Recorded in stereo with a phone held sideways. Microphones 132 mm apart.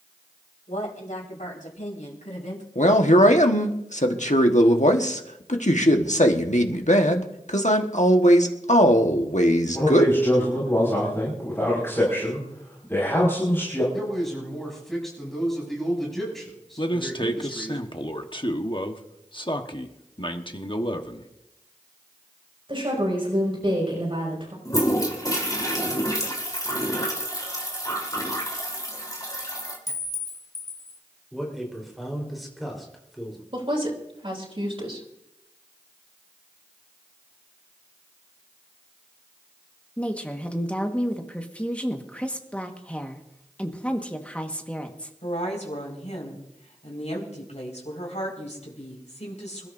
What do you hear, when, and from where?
0.7 s a woman speaking: 85° left, 5 m; by 2.6 s 70° left (ahead or behind), 5.5 m
2.8 s a man speaking: 70° left (ahead or behind), 1.4 m
9.7 s a man speaking: 20° left (ahead or behind), 5.5 m
13.9 s a man speaking: 5° left (ahead or behind), 7 m
16.8 s a man speaking: 40° left (ahead or behind), 1.2 m
22.7 s a woman speaking: 45° right (ahead or behind), 5.5 m
24.6 s a toilet flushing: 30° left (ahead or behind), 3.5 m
29.9 s a clink: 60° left (ahead or behind), 1.7 m
31.3 s a man speaking: centre (ahead or behind), 4 m
33.5 s a woman speaking: 50° right (ahead or behind), 3 m
40.0 s a woman speaking: 10° left (ahead or behind), 1.4 m
45.2 s a woman speaking: 60° left (ahead or behind), 5 m